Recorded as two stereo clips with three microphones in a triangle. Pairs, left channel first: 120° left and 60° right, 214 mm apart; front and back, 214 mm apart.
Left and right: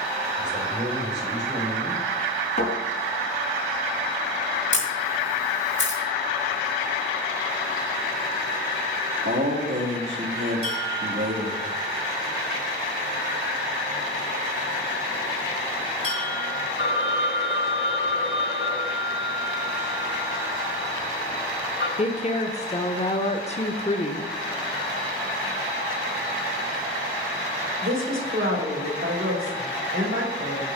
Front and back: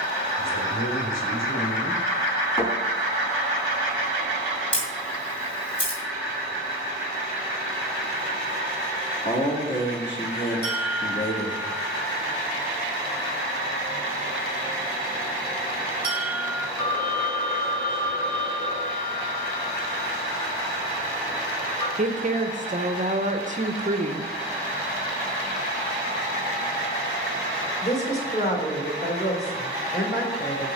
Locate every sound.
0.4 s a man speaking: 20° right, 4 m
2.6 s a thud: 75° left, 3.5 m
4.7 s a camera shutter: 65° left, 3.5 m
9.2 s a man speaking: 30° right, 2.5 m
10.6 s a bell: 45° right, 2.5 m
16.8 s a phone ringing: 110° left, 3.5 m
22.0 s a woman speaking: 155° left, 0.6 m
27.8 s a woman speaking: 40° right, 3 m